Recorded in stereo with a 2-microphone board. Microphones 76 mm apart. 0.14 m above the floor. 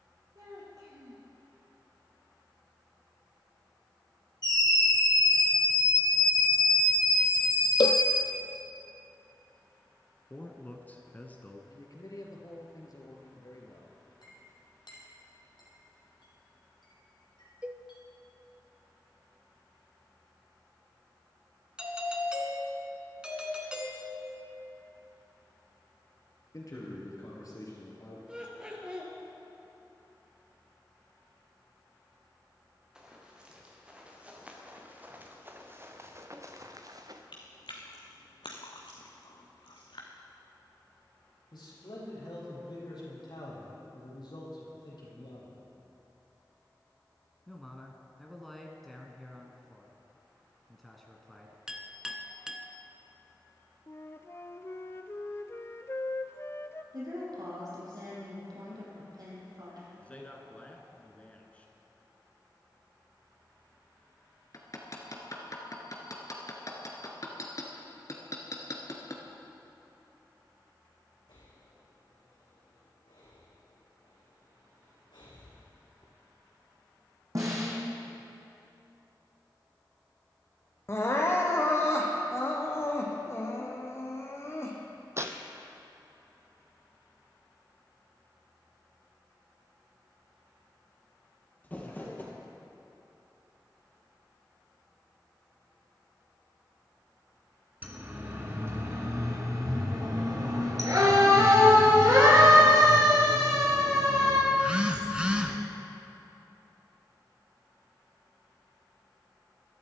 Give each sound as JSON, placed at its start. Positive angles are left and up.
{"t": 0.3, "sound": "a child speaking", "side_deg": -50, "distance_m": 3.0}
{"t": 4.4, "sound": "a scream", "side_deg": 75, "distance_m": 5.5}
{"t": 7.8, "sound": "a cowbell", "side_deg": 80, "distance_m": 0.8}
{"t": 10.3, "sound": "a man speaking", "side_deg": 20, "distance_m": 1.1}
{"t": 11.7, "sound": "a man speaking", "side_deg": 55, "distance_m": 2.5}
{"t": 14.2, "sound": "a clink", "side_deg": 70, "distance_m": 3.5}
{"t": 17.6, "sound": "a cowbell", "side_deg": -15, "distance_m": 0.8}
{"t": 21.8, "sound": "a doorbell", "side_deg": -10, "distance_m": 1.9}
{"t": 26.5, "sound": "a man speaking", "side_deg": 50, "distance_m": 3.5}
{"t": 28.3, "sound": "laughter", "side_deg": -15, "distance_m": 3.0}
{"t": 33.0, "sound": "running footsteps", "side_deg": -10, "distance_m": 4.0}
{"t": 37.3, "sound": "chewing", "side_deg": 85, "distance_m": 2.0}
{"t": 41.5, "sound": "a man speaking", "side_deg": 75, "distance_m": 5.0}
{"t": 47.5, "sound": "a man speaking", "side_deg": 0, "distance_m": 1.2}
{"t": 51.7, "sound": "a clink", "side_deg": -5, "distance_m": 0.9}
{"t": 53.9, "sound": "a flute", "side_deg": 35, "distance_m": 0.5}
{"t": 56.9, "sound": "a woman speaking", "side_deg": -60, "distance_m": 5.0}
{"t": 60.0, "sound": "a man speaking", "side_deg": 20, "distance_m": 2.0}
{"t": 64.5, "sound": "hammering", "side_deg": 45, "distance_m": 1.7}
{"t": 71.3, "sound": "breathing", "side_deg": 70, "distance_m": 2.5}
{"t": 77.3, "sound": "a snare drum", "side_deg": -45, "distance_m": 3.0}
{"t": 80.9, "sound": "crying", "side_deg": 35, "distance_m": 2.5}
{"t": 85.2, "sound": "tearing paper", "side_deg": -40, "distance_m": 1.0}
{"t": 91.6, "sound": "crumpling", "side_deg": 20, "distance_m": 3.0}
{"t": 97.8, "sound": "a siren", "side_deg": -25, "distance_m": 2.5}
{"t": 104.5, "sound": "a phone buzzing", "side_deg": -15, "distance_m": 1.1}